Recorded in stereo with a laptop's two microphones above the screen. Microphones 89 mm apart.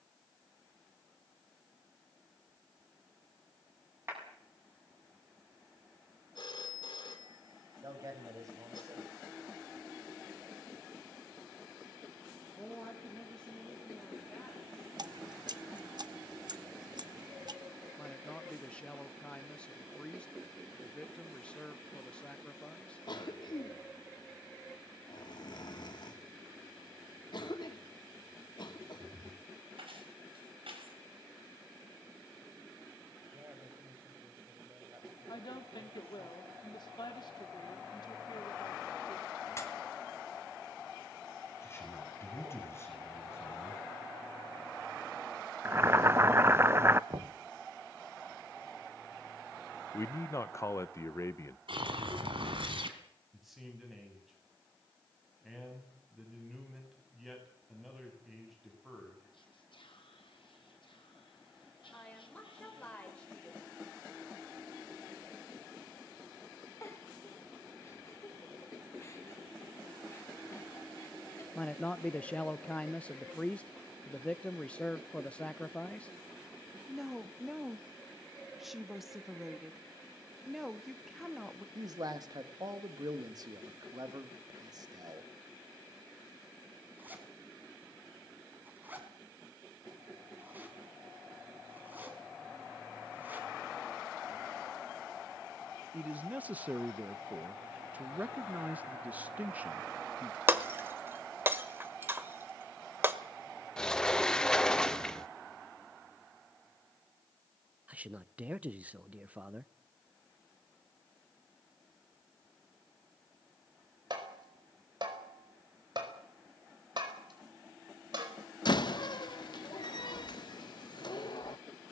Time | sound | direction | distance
4.1 | a clap | 30° right (ahead or behind) | 6.5 m
6.3 | a phone ringing | 60° left (ahead or behind) | 2 m
7.8 | a man speaking | 40° right (ahead or behind) | 6 m
12.6 | a woman speaking | 5° left (ahead or behind) | 2 m
15.0 | dripping | 55° right (ahead or behind) | 0.8 m
18.0 | a man speaking | 10° left (ahead or behind) | 0.8 m
23.1 | a cough | 60° left (ahead or behind) | 3 m
29.8 | keys jangling | 80° right | 5 m
33.3 | a woman speaking | 25° right (ahead or behind) | 6 m
35.3 | a woman speaking | 55° left (ahead or behind) | 3 m
39.6 | a pop | 30° left (ahead or behind) | 1.6 m
41.6 | a man speaking | 30° left (ahead or behind) | 8.5 m
45.6 | boiling | 30° right (ahead or behind) | 0.5 m
47.1 | knocking | 60° right (ahead or behind) | 1.1 m
49.9 | a man speaking | 35° left (ahead or behind) | 0.8 m
51.7 | a whoosh | 75° right (ahead or behind) | 2.5 m
53.3 | a man speaking | centre (ahead or behind) | 9 m
59.3 | whispering | 70° left (ahead or behind) | 2.5 m
61.9 | a woman speaking | 10° left (ahead or behind) | 4.5 m
66.8 | a giggle | 35° left (ahead or behind) | 2 m
71.5 | a man speaking | 15° left (ahead or behind) | 0.7 m
76.9 | a woman speaking | centre (ahead or behind) | 2 m
81.8 | a man speaking | 50° right (ahead or behind) | 1.6 m
87.0 | a zipper | 20° right (ahead or behind) | 4 m
95.9 | a man speaking | 15° right (ahead or behind) | 0.7 m
100.5 | breaking glass | 25° right (ahead or behind) | 1.5 m
103.8 | a sliding door | 10° left (ahead or behind) | 0.8 m
107.9 | a man speaking | 15° right (ahead or behind) | 0.7 m
114.1 | tapping | 55° right (ahead or behind) | 5 m
118.7 | a door slam | 60° left (ahead or behind) | 0.6 m